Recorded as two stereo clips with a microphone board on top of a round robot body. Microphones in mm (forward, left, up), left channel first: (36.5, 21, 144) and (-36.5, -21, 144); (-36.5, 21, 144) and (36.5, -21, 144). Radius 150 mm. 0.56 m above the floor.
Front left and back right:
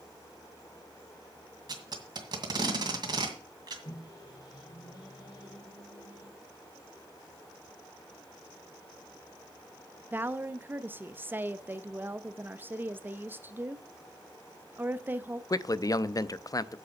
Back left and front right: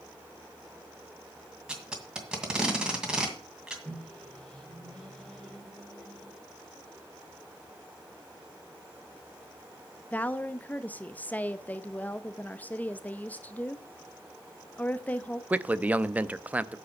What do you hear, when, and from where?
1.7 s tape being pulled: 110° right, 2 m
3.9 s a microwave: 70° left, 3 m
10.1 s a woman speaking: 170° right, 0.8 m
15.5 s a man speaking: 35° left, 0.8 m